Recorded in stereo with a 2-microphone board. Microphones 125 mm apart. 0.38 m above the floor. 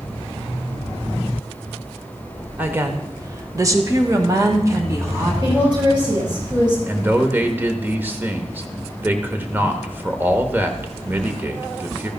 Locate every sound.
2.6 s a woman speaking: 15° right (ahead or behind), 1.0 m; by 5.3 s 25° right (ahead or behind), 2.5 m
5.4 s a woman speaking: 40° right (ahead or behind), 6.5 m
6.9 s a man speaking: 15° right (ahead or behind), 1.1 m